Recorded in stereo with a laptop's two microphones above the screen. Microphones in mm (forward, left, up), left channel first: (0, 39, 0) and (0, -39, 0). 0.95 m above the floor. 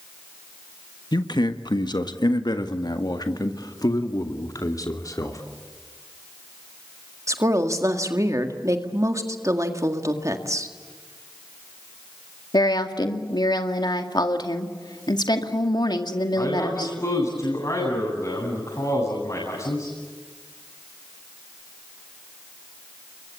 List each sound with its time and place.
1.1 s a man speaking: 65° left (ahead or behind), 1.5 m; by 5.4 s 45° left (ahead or behind), 3 m
7.3 s a woman speaking: 40° right (ahead or behind), 1.8 m
12.5 s a woman speaking: 65° left (ahead or behind), 2 m
16.4 s a man speaking: 45° left (ahead or behind), 9 m